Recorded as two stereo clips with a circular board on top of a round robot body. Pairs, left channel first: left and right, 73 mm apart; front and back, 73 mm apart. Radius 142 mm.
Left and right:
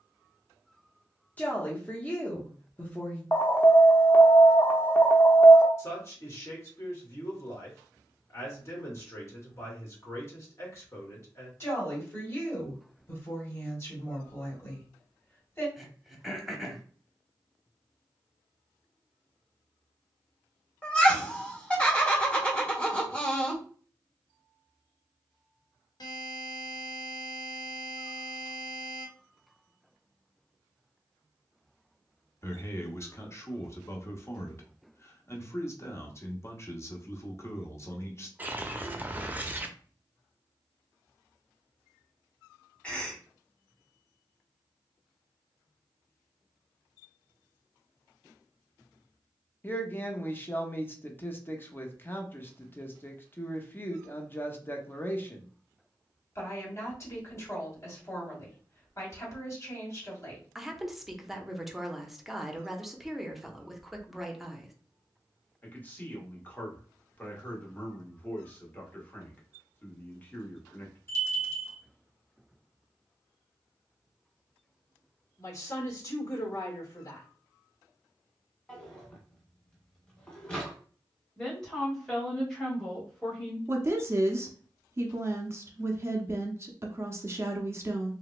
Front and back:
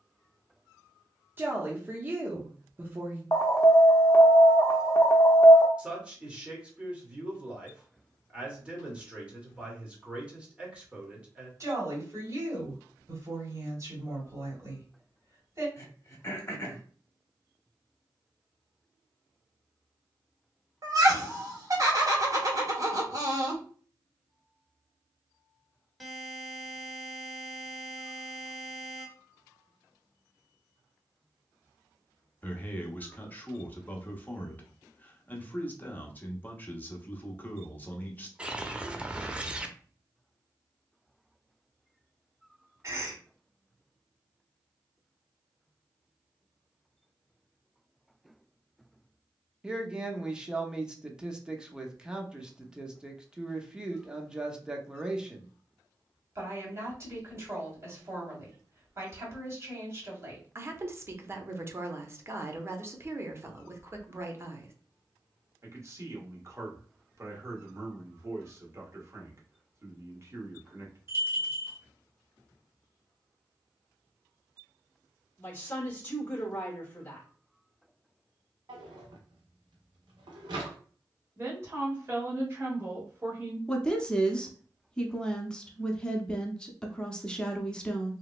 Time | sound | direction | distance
1.4 | a woman speaking | 140° left | 0.9 m
3.3 | an alarm | 35° left | 0.8 m
5.8 | a man speaking | 115° left | 1.6 m
11.6 | a woman speaking | 140° left | 2.5 m
15.8 | throat clearing | 5° right | 1.2 m
20.8 | laughter | 160° left | 1.6 m
26.0 | a buzzer | 90° left | 1.3 m
32.4 | a man speaking | 55° left | 1.0 m
38.4 | a whoosh | 120° right | 0.7 m
42.8 | a cough | 160° left | 1.9 m
49.6 | a man speaking | 110° left | 0.9 m
56.4 | a woman speaking | 135° left | 1.9 m
60.5 | a woman speaking | 175° right | 0.9 m
65.6 | a man speaking | 150° left | 1.4 m
71.1 | a bell | 135° left | 2 m
75.4 | a woman speaking | 60° left | 1.2 m
78.7 | a drawer | 165° left | 1.1 m
81.4 | a woman speaking | 170° left | 1.7 m
83.7 | a woman speaking | 70° right | 1.0 m